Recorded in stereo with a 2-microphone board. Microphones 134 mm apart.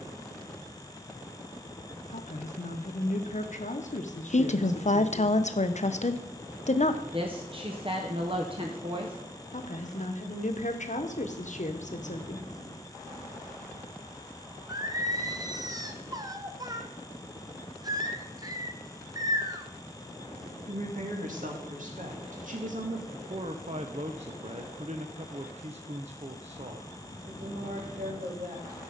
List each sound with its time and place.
2.1 s a woman speaking: 65° left (ahead or behind), 0.8 m
4.3 s a woman speaking: 60° left (ahead or behind), 0.7 m
7.0 s a woman speaking: 40° right (ahead or behind), 0.9 m
9.5 s a woman speaking: 65° left (ahead or behind), 1.1 m
14.7 s singing: 30° right (ahead or behind), 0.9 m
20.7 s a woman speaking: 75° right (ahead or behind), 2 m
23.1 s a man speaking: 55° right (ahead or behind), 0.6 m
27.3 s a woman speaking: 85° right, 2.5 m